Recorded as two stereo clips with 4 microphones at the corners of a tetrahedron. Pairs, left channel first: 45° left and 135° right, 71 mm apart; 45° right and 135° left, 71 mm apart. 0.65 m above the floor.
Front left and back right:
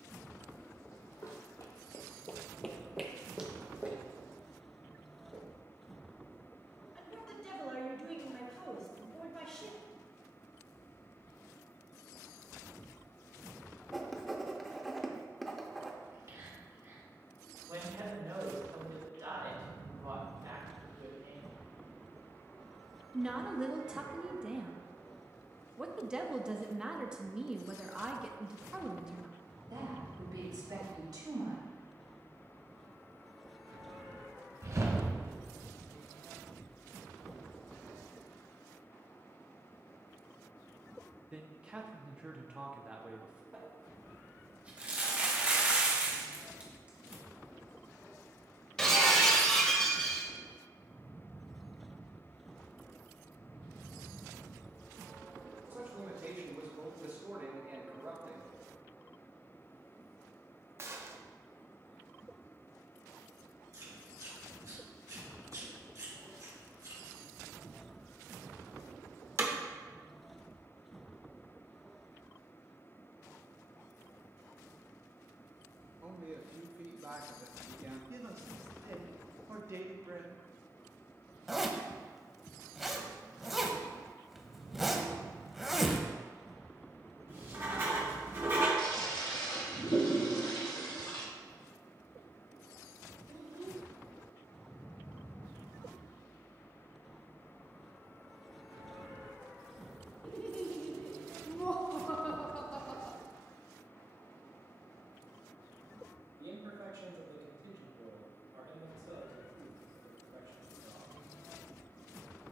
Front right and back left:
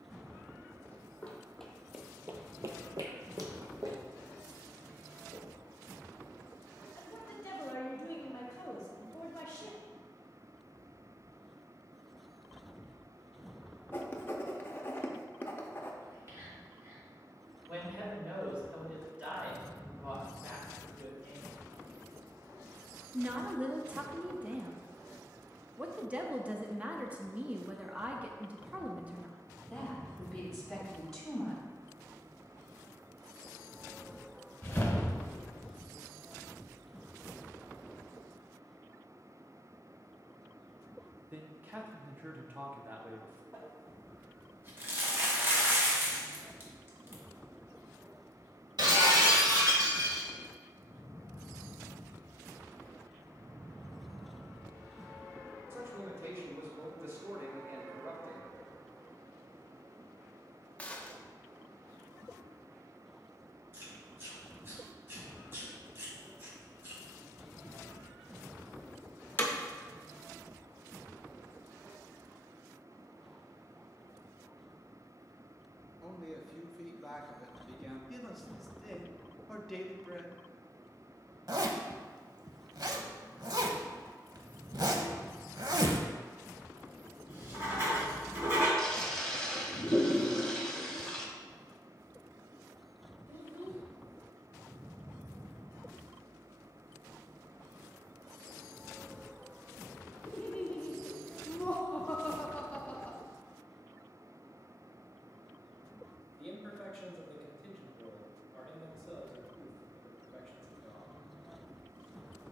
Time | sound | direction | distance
0.9 | running footsteps | 20° left | 1.4 m
7.0 | a woman speaking | 20° right | 1.0 m
13.9 | writing | 40° right | 0.7 m
16.0 | whispering | 175° right | 3 m
17.7 | a man speaking | 160° right | 2.5 m
23.1 | a woman speaking | 160° left | 0.6 m
29.7 | a woman speaking | 130° right | 2.5 m
34.6 | a whoosh | 105° right | 1.1 m
41.3 | a man speaking | 165° left | 0.6 m
43.5 | crumpling | 170° left | 1.3 m
48.8 | breaking glass | 125° left | 1.5 m
55.7 | a man speaking | 175° left | 1.6 m
60.8 | a gunshot | 105° right | 0.5 m
63.7 | chewing | 170° right | 2.5 m
69.4 | hammering | 95° right | 0.8 m
76.0 | a man speaking | 135° right | 0.6 m
78.1 | a man speaking | 135° right | 0.8 m
81.5 | a zipper | 140° left | 0.7 m
87.3 | writing | straight behind | 2.5 m
88.8 | a toilet flushing | 35° left | 1.2 m
93.3 | a child speaking | 170° right | 1.3 m
100.2 | laughter | straight ahead | 0.5 m
106.4 | a man speaking | 135° right | 2.5 m